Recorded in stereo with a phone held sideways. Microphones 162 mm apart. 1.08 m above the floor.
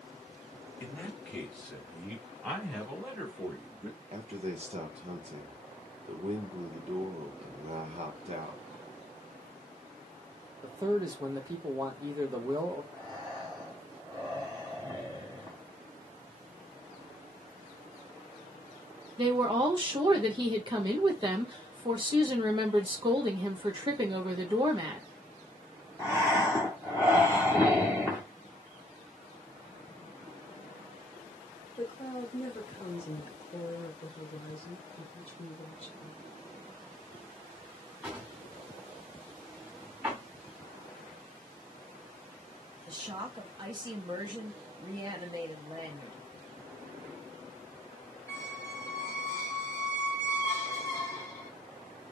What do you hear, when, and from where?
0.8 s a man speaking: 10° left (ahead or behind), 1.4 m; by 4.0 s 10° right (ahead or behind), 3.5 m
4.1 s a man speaking: 45° right (ahead or behind), 0.8 m
10.6 s a man speaking: 25° right (ahead or behind), 0.9 m
12.9 s breathing: 30° right (ahead or behind), 2 m
19.2 s a woman speaking: 30° right (ahead or behind), 1.1 m
26.0 s breathing: 15° right (ahead or behind), 2 m
31.8 s a woman speaking: 45° left (ahead or behind), 1.0 m
38.0 s a drawer: 10° right (ahead or behind), 3 m
42.9 s a woman speaking: 30° right (ahead or behind), 0.9 m
48.3 s a squeak: 20° left (ahead or behind), 1.1 m